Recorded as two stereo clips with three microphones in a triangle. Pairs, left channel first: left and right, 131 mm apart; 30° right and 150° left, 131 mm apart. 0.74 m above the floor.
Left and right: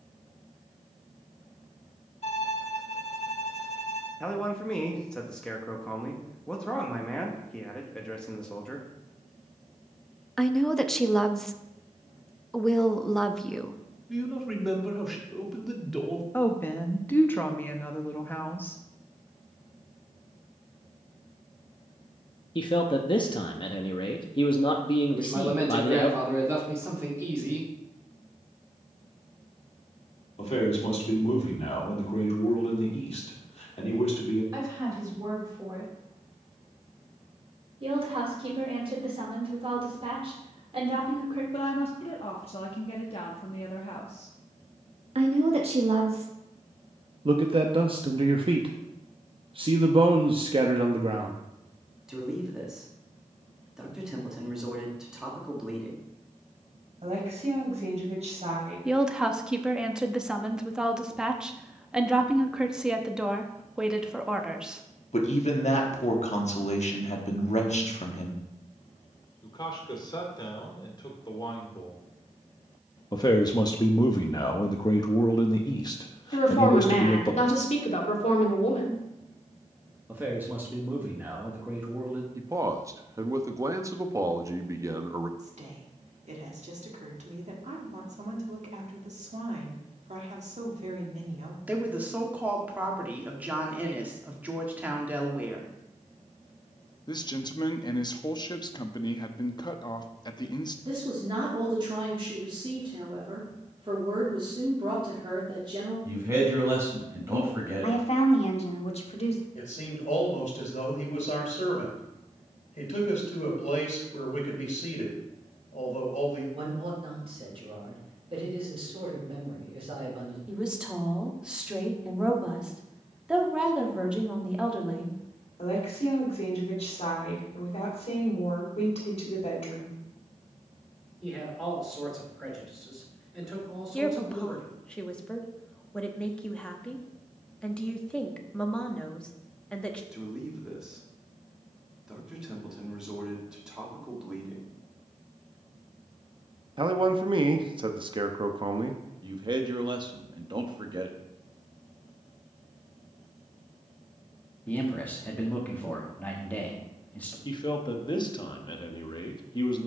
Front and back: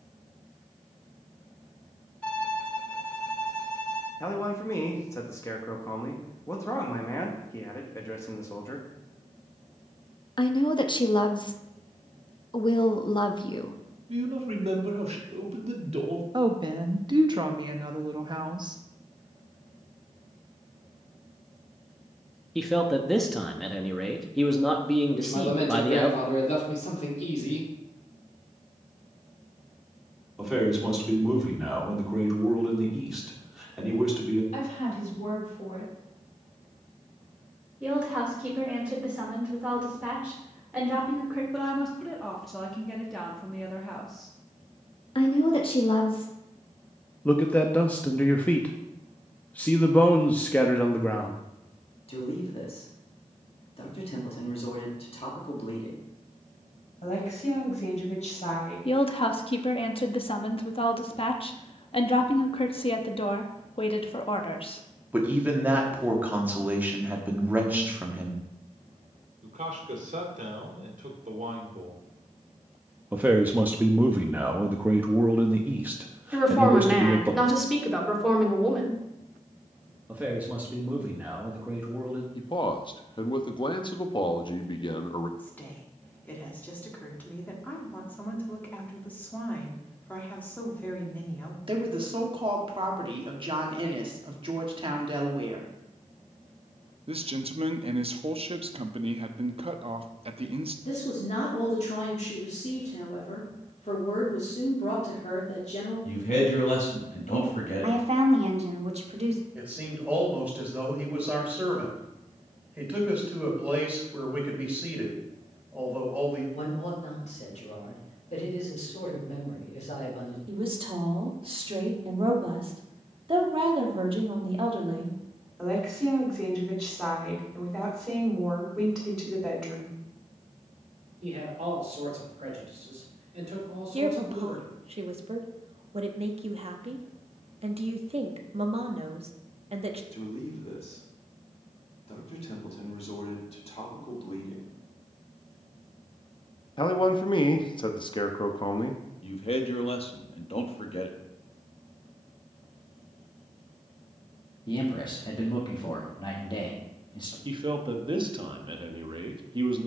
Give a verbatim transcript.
"Tally one for me," said the Scarecrow calmly. "What's wrong, my man?" he added, addressing the soldier. I know that she loves... will love you. Do you not remember how she opened the door? Oh, Ben, do draw me another little house. He felt that this time, at any rate, he was not being deceived by the... My lamented grandfather had left me something easy. Affairs must be moving now in the great world in the East, and he was to be... I've had his word for it. The old housekeeper answered the summons with all dispatch, and dropping a quick... But I must put it off till I can get it down from the other house. I know that she loves... Look at that dust under your feet. See the bones scattered on the ground. To relieve this, Doctor Templeton resorted to topical bleeding. Alexey Alexandrovich sighed. The old housekeeper answered the summons with all dispatch, and dropping a curtsy at the door, waited for orders. But even that poor consolation had been wrenched from him. Lukashka sat down and took the wine bowl. Affairs must be moving now in the great world in the East. To reform a man, not to speak about reforming a woman. Affairs must be moving now in the great world in... He paused, and with a glance of apology began a... Stay. It has just occurred to me that I want someone to look after the swine, for I have so very many of them. They were the so-called property of John Ennis of Georgetown, Delaware. This gentleman and his whole ship's company had been cut off at the instant. This was not all the triumph she received, however, for word was soon brought to her that General... You've had your lesson, and don't forget... I have found the engine which produced... It seemed almost as though he was our servant. He took us to a place where we could be seated, although all the... One ought not, said Gerard, but it is a sort of memory, as I have understood. He was tall, straight, and robust, though rather verging on the elderly. Alexey Alexandrovich sighed, and without saying more, went into the bedroom. He had all sorts of prejudices, and took all sorts Dear of... Dear Papa, she whispered, would it make you happy? And do you think Mamma knows, and that she... To relieve this, Doctor Templeton resorted to topical bleeding. "Tally one for me," said the Scarecrow calmly. "You've had your lesson, and don't forget it." The Empress had been looking for him night and day. He felt that this time, at any rate, he was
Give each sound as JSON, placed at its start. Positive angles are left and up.
{"t": 2.2, "sound": "a violin", "azimuth_deg": 50, "distance_m": 1.0}
{"t": 4.2, "sound": "a man speaking", "azimuth_deg": 10, "distance_m": 0.9}
{"t": 10.4, "sound": "a woman speaking", "azimuth_deg": 5, "distance_m": 0.6}
{"t": 14.1, "sound": "a man speaking", "azimuth_deg": 180, "distance_m": 1.3}
{"t": 16.3, "sound": "a woman speaking", "azimuth_deg": 155, "distance_m": 0.7}
{"t": 22.6, "sound": "a man speaking", "azimuth_deg": 55, "distance_m": 0.6}
{"t": 25.1, "sound": "a man speaking", "azimuth_deg": -20, "distance_m": 2.0}
{"t": 30.4, "sound": "a man speaking", "azimuth_deg": 65, "distance_m": 2.5}
{"t": 34.5, "sound": "a woman speaking", "azimuth_deg": -30, "distance_m": 2.5}
{"t": 37.8, "sound": "a woman speaking", "azimuth_deg": -125, "distance_m": 2.5}
{"t": 41.5, "sound": "a woman speaking", "azimuth_deg": 55, "distance_m": 0.8}
{"t": 45.1, "sound": "a woman speaking", "azimuth_deg": -65, "distance_m": 0.7}
{"t": 47.2, "sound": "a man speaking", "azimuth_deg": -105, "distance_m": 0.6}
{"t": 52.1, "sound": "a man speaking", "azimuth_deg": -5, "distance_m": 1.5}
{"t": 57.0, "sound": "a woman speaking", "azimuth_deg": -60, "distance_m": 4.0}
{"t": 58.9, "sound": "a woman speaking", "azimuth_deg": -5, "distance_m": 0.8}
{"t": 65.1, "sound": "a man speaking", "azimuth_deg": 75, "distance_m": 1.2}
{"t": 69.4, "sound": "a man speaking", "azimuth_deg": 145, "distance_m": 1.8}
{"t": 73.1, "sound": "a man speaking", "azimuth_deg": 90, "distance_m": 0.5}
{"t": 76.3, "sound": "a woman speaking", "azimuth_deg": 60, "distance_m": 1.6}
{"t": 80.1, "sound": "a man speaking", "azimuth_deg": -145, "distance_m": 1.1}
{"t": 82.3, "sound": "a man speaking", "azimuth_deg": -40, "distance_m": 0.7}
{"t": 85.4, "sound": "a woman speaking", "azimuth_deg": -105, "distance_m": 1.5}
{"t": 91.7, "sound": "a woman speaking", "azimuth_deg": -165, "distance_m": 1.4}
{"t": 97.1, "sound": "a man speaking", "azimuth_deg": 135, "distance_m": 0.6}
{"t": 100.8, "sound": "a woman speaking", "azimuth_deg": -45, "distance_m": 1.7}
{"t": 106.0, "sound": "a man speaking", "azimuth_deg": -20, "distance_m": 3.0}
{"t": 107.8, "sound": "a woman speaking", "azimuth_deg": 120, "distance_m": 1.3}
{"t": 109.5, "sound": "a man speaking", "azimuth_deg": 70, "distance_m": 2.5}
{"t": 116.5, "sound": "a man speaking", "azimuth_deg": -50, "distance_m": 3.0}
{"t": 120.5, "sound": "a woman speaking", "azimuth_deg": -170, "distance_m": 1.4}
{"t": 125.6, "sound": "a woman speaking", "azimuth_deg": 65, "distance_m": 2.5}
{"t": 131.2, "sound": "a man speaking", "azimuth_deg": 175, "distance_m": 2.5}
{"t": 133.9, "sound": "a woman speaking", "azimuth_deg": 170, "distance_m": 0.9}
{"t": 140.1, "sound": "a man speaking", "azimuth_deg": -5, "distance_m": 2.0}
{"t": 146.8, "sound": "a man speaking", "azimuth_deg": -60, "distance_m": 0.6}
{"t": 149.2, "sound": "a man speaking", "azimuth_deg": -45, "distance_m": 0.8}
{"t": 154.7, "sound": "a man speaking", "azimuth_deg": 15, "distance_m": 1.4}
{"t": 157.4, "sound": "a man speaking", "azimuth_deg": 125, "distance_m": 0.9}